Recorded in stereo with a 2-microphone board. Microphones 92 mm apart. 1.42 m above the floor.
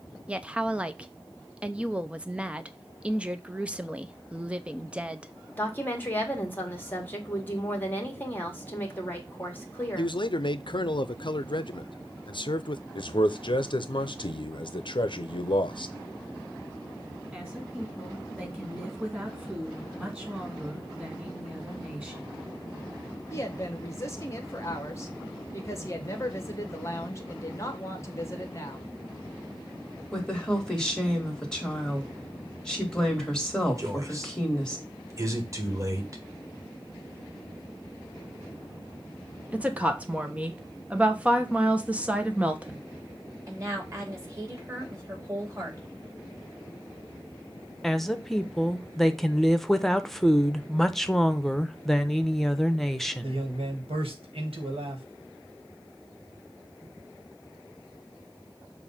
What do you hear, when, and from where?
0.3 s a woman speaking: 10° right (ahead or behind), 0.6 m
5.6 s a woman speaking: 20° left (ahead or behind), 1.8 m
10.0 s a man speaking: 60° left (ahead or behind), 0.6 m
12.9 s a man speaking: 60° left (ahead or behind), 0.8 m
17.3 s a woman speaking: 15° right (ahead or behind), 2.5 m
23.3 s a woman speaking: 30° left (ahead or behind), 1.3 m
30.1 s a woman speaking: 10° left (ahead or behind), 2 m
33.8 s a man speaking: 35° right (ahead or behind), 1.6 m
39.5 s a woman speaking: 15° right (ahead or behind), 1.0 m
43.5 s a woman speaking: 35° right (ahead or behind), 2.5 m
47.8 s a woman speaking: 5° left (ahead or behind), 0.7 m
53.2 s a man speaking: 80° right, 1.8 m